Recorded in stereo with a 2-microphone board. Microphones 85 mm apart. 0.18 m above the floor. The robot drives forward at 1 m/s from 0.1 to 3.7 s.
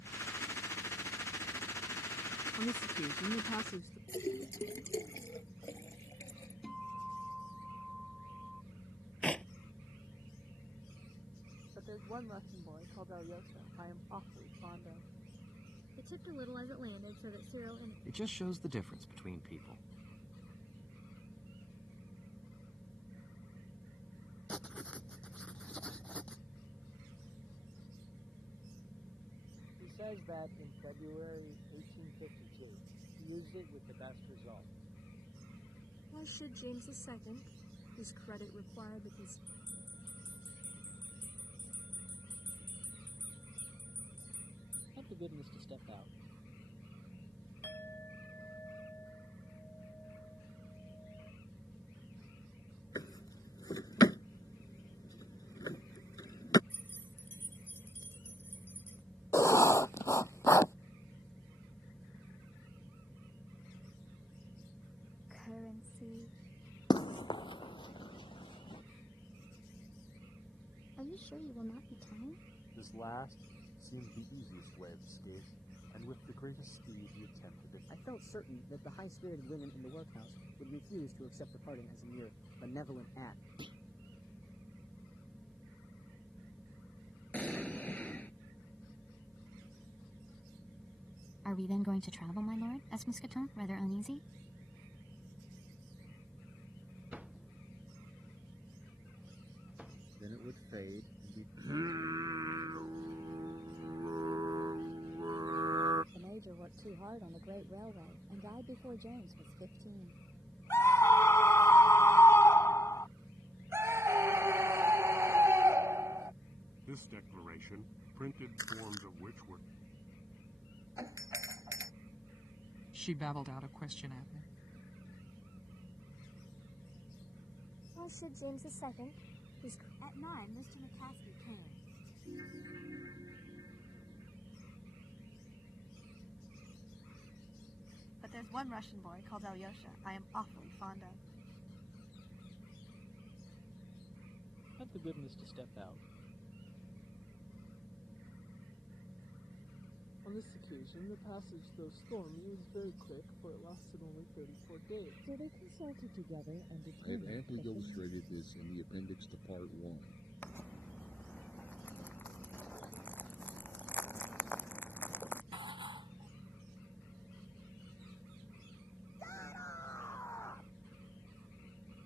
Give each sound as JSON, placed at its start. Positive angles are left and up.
{"t": 2.6, "sound": "a woman speaking", "side_deg": 35}
{"t": 4.1, "sound": "a splash", "side_deg": 40}
{"t": 6.6, "sound": "a guitar", "side_deg": 0}
{"t": 9.2, "sound": "a clap", "side_deg": 15}
{"t": 11.8, "sound": "a woman speaking", "side_deg": -45}
{"t": 16.0, "sound": "a woman speaking", "side_deg": -55}
{"t": 18.1, "sound": "a man speaking", "side_deg": 5}
{"t": 24.5, "sound": "writing", "side_deg": 15}
{"t": 29.8, "sound": "a man speaking", "side_deg": -60}
{"t": 36.1, "sound": "a woman speaking", "side_deg": 35}
{"t": 39.5, "sound": "a bell", "side_deg": 55}
{"t": 45.0, "sound": "a man speaking", "side_deg": -75}
{"t": 47.6, "sound": "a clink", "side_deg": 25}
{"t": 53.0, "sound": "a drawer", "side_deg": 50}
{"t": 56.7, "sound": "keys jangling", "side_deg": 25}
{"t": 59.3, "sound": "writing", "side_deg": 35}
{"t": 65.3, "sound": "a woman speaking", "side_deg": -5}
{"t": 66.9, "sound": "running footsteps", "side_deg": 60}
{"t": 71.0, "sound": "a woman speaking", "side_deg": 15}
{"t": 72.8, "sound": "a man speaking", "side_deg": 40}
{"t": 77.9, "sound": "a man speaking", "side_deg": 40}
{"t": 83.6, "sound": "a clunk", "side_deg": -75}
{"t": 87.3, "sound": "an explosion", "side_deg": 20}
{"t": 91.5, "sound": "a woman speaking", "side_deg": 5}
{"t": 97.1, "sound": "a thud", "side_deg": -15}
{"t": 100.2, "sound": "a man speaking", "side_deg": -45}
{"t": 101.6, "sound": "singing", "side_deg": -55}
{"t": 106.1, "sound": "a woman speaking", "side_deg": -40}
{"t": 110.7, "sound": "a scream", "side_deg": 30}
{"t": 113.7, "sound": "a scream", "side_deg": -30}
{"t": 116.9, "sound": "a man speaking", "side_deg": -30}
{"t": 118.6, "sound": "crumpling", "side_deg": 45}
{"t": 121.0, "sound": "a doorbell", "side_deg": -40}
{"t": 123.0, "sound": "a woman speaking", "side_deg": -10}
{"t": 128.0, "sound": "a woman speaking", "side_deg": 35}
{"t": 130.0, "sound": "a woman speaking", "side_deg": 40}
{"t": 132.2, "sound": "a ringtone", "side_deg": -45}
{"t": 138.2, "sound": "a woman speaking", "side_deg": -5}
{"t": 144.8, "sound": "a man speaking", "side_deg": 0}
{"t": 150.2, "sound": "a woman speaking", "side_deg": 55}
{"t": 155.2, "sound": "a woman speaking", "side_deg": -60}
{"t": 157.0, "sound": "a man speaking", "side_deg": 60}
{"t": 160.4, "sound": "crumpling", "side_deg": 25}
{"t": 165.5, "sound": "dishes clattering", "side_deg": -70}
{"t": 169.2, "sound": "a shout", "side_deg": 35}